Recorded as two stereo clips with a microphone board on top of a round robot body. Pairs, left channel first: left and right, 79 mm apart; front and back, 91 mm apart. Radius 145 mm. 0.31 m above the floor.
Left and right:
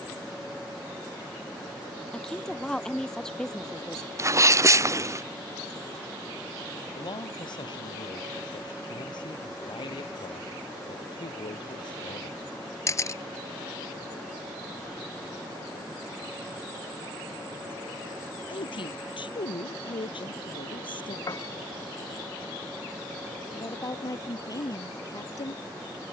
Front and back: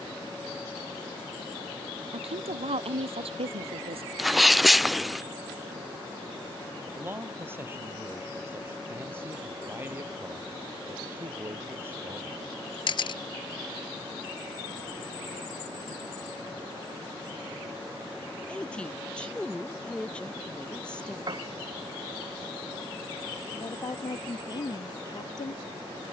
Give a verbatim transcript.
I can't allow any such business as this. Long procession emerged as its fancied and fiery approach as two voices spoke. Eighty-two age-appropriate steps. What about my companions, Captain?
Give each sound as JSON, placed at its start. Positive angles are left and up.
{"t": 2.1, "sound": "a woman speaking", "azimuth_deg": 170}
{"t": 4.2, "sound": "a sneeze", "azimuth_deg": -90}
{"t": 7.0, "sound": "a man speaking", "azimuth_deg": 115}
{"t": 12.9, "sound": "a camera shutter", "azimuth_deg": 35}
{"t": 18.5, "sound": "a woman speaking", "azimuth_deg": 80}
{"t": 21.3, "sound": "a piano", "azimuth_deg": 135}
{"t": 23.5, "sound": "a woman speaking", "azimuth_deg": 45}